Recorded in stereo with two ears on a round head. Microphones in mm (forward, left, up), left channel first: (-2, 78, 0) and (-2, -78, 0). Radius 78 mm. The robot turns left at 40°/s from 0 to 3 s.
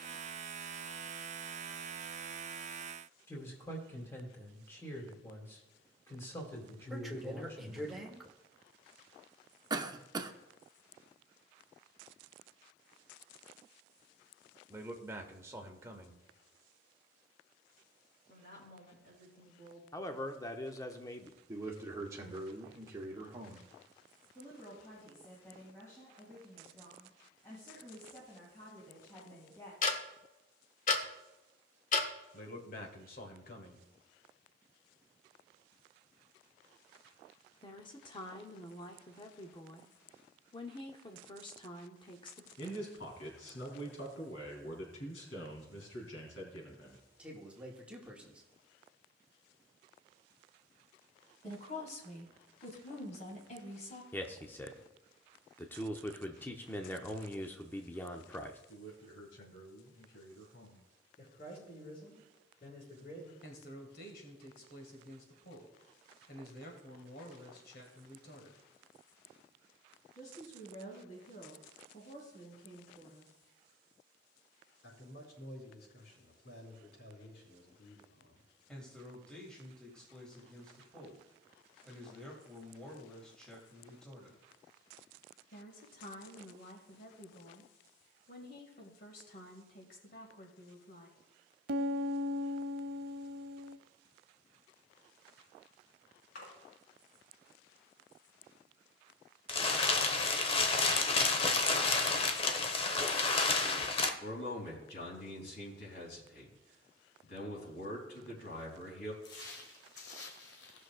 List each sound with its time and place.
3.3 s a man speaking: 20° left (ahead or behind), 2.5 m
6.9 s a man speaking: centre (ahead or behind), 1.7 m
9.7 s a cough: 25° right (ahead or behind), 0.8 m
14.7 s a man speaking: 15° right (ahead or behind), 1.4 m
18.3 s a woman speaking: 60° left (ahead or behind), 3.5 m
19.9 s a man speaking: 20° left (ahead or behind), 0.9 m
21.5 s a man speaking: 15° right (ahead or behind), 1.5 m
24.4 s a woman speaking: 20° left (ahead or behind), 3 m
29.8 s ticking: 45° left (ahead or behind), 1.2 m
32.3 s a man speaking: 55° left (ahead or behind), 1.8 m
37.6 s a woman speaking: 25° left (ahead or behind), 1.1 m
42.6 s a man speaking: 80° left, 4 m
47.2 s a man speaking: 5° right (ahead or behind), 1.5 m
51.4 s a woman speaking: 40° left (ahead or behind), 3 m
54.1 s a man speaking: 10° left (ahead or behind), 0.8 m
58.7 s a man speaking: 75° left (ahead or behind), 2.5 m
61.2 s a man speaking: 55° left (ahead or behind), 6 m
63.4 s a man speaking: 60° left (ahead or behind), 2 m
70.2 s a woman speaking: 45° left (ahead or behind), 6 m
74.8 s a man speaking: 65° left (ahead or behind), 4 m
78.7 s a man speaking: 5° left (ahead or behind), 3 m
85.5 s a woman speaking: 55° left (ahead or behind), 3 m
91.7 s a piano: 60° right (ahead or behind), 0.7 m
96.3 s a splash: 55° left (ahead or behind), 5 m
99.5 s crumpling: 30° left (ahead or behind), 0.9 m
104.2 s a man speaking: 65° left (ahead or behind), 3.5 m
109.2 s footsteps: 70° left (ahead or behind), 2.5 m